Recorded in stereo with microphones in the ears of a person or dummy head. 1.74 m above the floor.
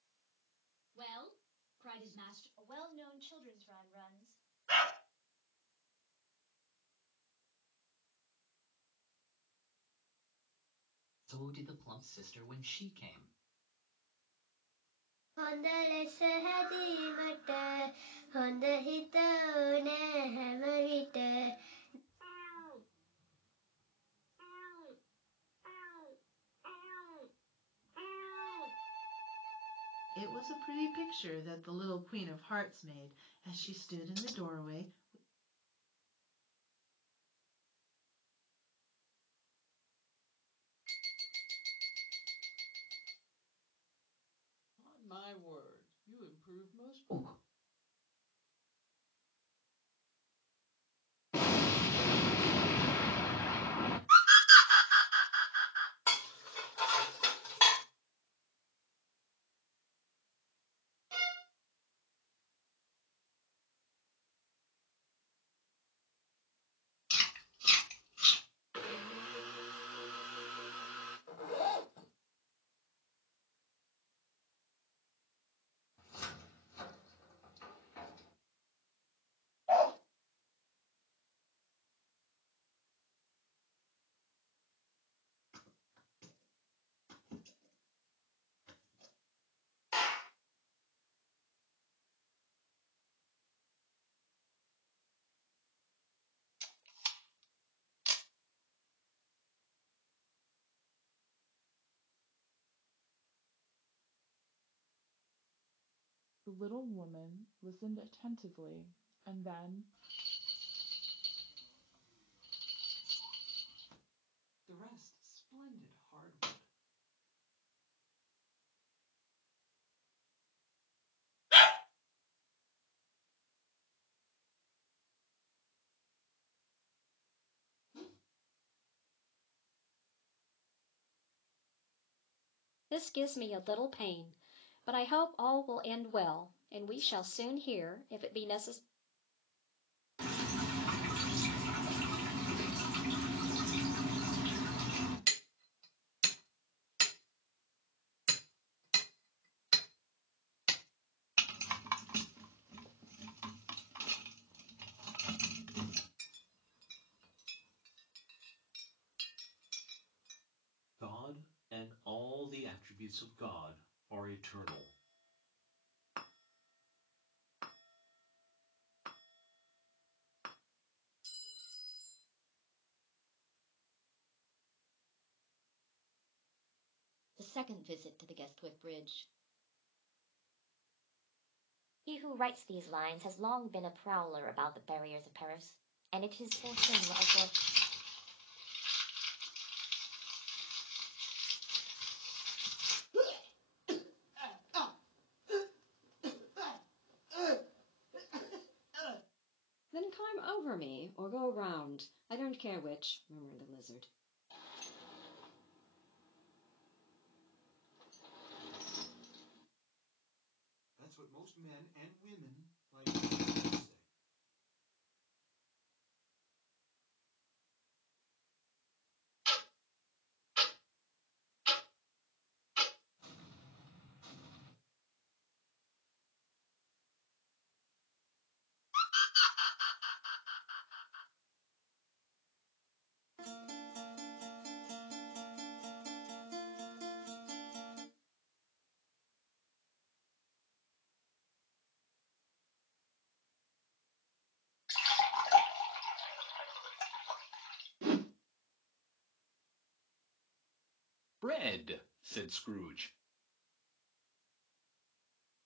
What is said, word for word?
Well, cried his master. A well-known children's rhyme runs. So did the plump sister when she came. Honda sahadi mata, honda hito ne hamahita. It was a pretty picture that the little Queen of Hearts made as she stood in the doorway. On my word, you improved most. Oh. The little woman listened attentively, and then... The rest, splendid hardwood. This gives me a little pain, but I hope all will end well, and we shall soon hear, if it be necessary. God and all the attributes of God are eternal. The second visit to the Guestwick Bridge. He who writes these lines has long been a prowler about the barriers of Paris, and it is for him also. Then climb over me, or go around. I don't care which, murmured the lizard. That's what most men and women like to say. Bread, said Scrooge.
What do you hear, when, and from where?
0.9 s a woman speaking: 50° right (ahead or behind), 1.0 m
2.6 s a woman speaking: 30° right (ahead or behind), 2.5 m
4.7 s a dog barking: 45° right (ahead or behind), 2.5 m
11.3 s a man speaking: 45° right (ahead or behind), 3 m
15.4 s singing: 55° right (ahead or behind), 0.8 m
22.1 s a cat meowing: 35° right (ahead or behind), 2 m
28.3 s a flute: 35° right (ahead or behind), 2.5 m
30.1 s a woman speaking: 5° right (ahead or behind), 1.4 m
34.2 s scissors: 5° left (ahead or behind), 0.5 m
40.9 s tapping: 40° right (ahead or behind), 1.6 m
44.8 s a woman speaking: 25° left (ahead or behind), 1.8 m
47.1 s breathing: 40° right (ahead or behind), 2.5 m
51.3 s an explosion: 15° left (ahead or behind), 0.6 m
54.1 s a scream: 45° right (ahead or behind), 1.9 m
56.1 s dishes clattering: 10° left (ahead or behind), 1.2 m
61.1 s a violin: 25° right (ahead or behind), 0.6 m
67.1 s chewing: 5° left (ahead or behind), 2 m
68.7 s a blender: 5° right (ahead or behind), 1.4 m
71.3 s a zipper: 40° left (ahead or behind), 1.0 m
76.0 s a cupboard door: 10° left (ahead or behind), 1.1 m
79.7 s a dog barking: 5° left (ahead or behind), 2.5 m
85.5 s a thud: 40° right (ahead or behind), 3 m
89.9 s a clap: 10° left (ahead or behind), 2.0 m
96.6 s a camera shutter: 15° right (ahead or behind), 0.5 m
106.5 s a woman speaking: 20° right (ahead or behind), 0.5 m
109.9 s a rattle: 55° right (ahead or behind), 2 m
114.7 s a woman speaking: 40° right (ahead or behind), 1.3 m
116.4 s a pop: 30° right (ahead or behind), 1.3 m
121.5 s a dog barking: 30° left (ahead or behind), 2.5 m
127.9 s a whoosh: 30° left (ahead or behind), 1.8 m
132.9 s a woman speaking: 40° left (ahead or behind), 0.6 m
140.2 s dripping: 40° right (ahead or behind), 1.6 m
145.3 s hammering: 40° right (ahead or behind), 1.2 m
151.4 s a rattle: 20° right (ahead or behind), 0.6 m
156.2 s a clink: 10° right (ahead or behind), 1.8 m
161.0 s a man speaking: 50° right (ahead or behind), 2 m
164.7 s a chime: 40° right (ahead or behind), 0.6 m
171.2 s a clink: 45° right (ahead or behind), 2.5 m
177.4 s a woman speaking: 35° right (ahead or behind), 0.7 m
182.1 s a woman speaking: 35° right (ahead or behind), 0.5 m
186.5 s crumpling: 5° left (ahead or behind), 2.5 m
193.1 s a shout: 40° right (ahead or behind), 1.2 m
199.9 s a woman speaking: 25° left (ahead or behind), 0.5 m
204.5 s a sliding door: 15° left (ahead or behind), 1.0 m
211.0 s a man speaking: 40° right (ahead or behind), 1.5 m
213.1 s a drill: 45° left (ahead or behind), 1.6 m
219.4 s ticking: 20° right (ahead or behind), 2.5 m
223.2 s an explosion: 20° right (ahead or behind), 3 m
228.9 s a scream: 45° left (ahead or behind), 0.8 m
233.4 s a guitar: 45° right (ahead or behind), 0.9 m
244.9 s a splash: 25° left (ahead or behind), 1.4 m
248.0 s a whoosh: 45° right (ahead or behind), 0.5 m
251.4 s a man speaking: 10° right (ahead or behind), 0.8 m